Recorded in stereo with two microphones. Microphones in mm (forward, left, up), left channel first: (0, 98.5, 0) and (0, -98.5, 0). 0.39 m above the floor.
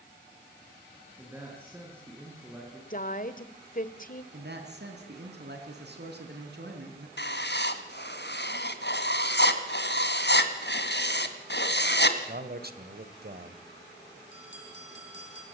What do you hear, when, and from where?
1.2 s a man speaking: 10° right (ahead or behind), 6.5 m
2.9 s a woman speaking: 45° left (ahead or behind), 1.7 m
4.3 s a man speaking: 60° right (ahead or behind), 4 m
7.2 s writing: 60° left (ahead or behind), 2.5 m
12.3 s a man speaking: 55° right (ahead or behind), 2.5 m
14.3 s a bell: 75° left (ahead or behind), 4.5 m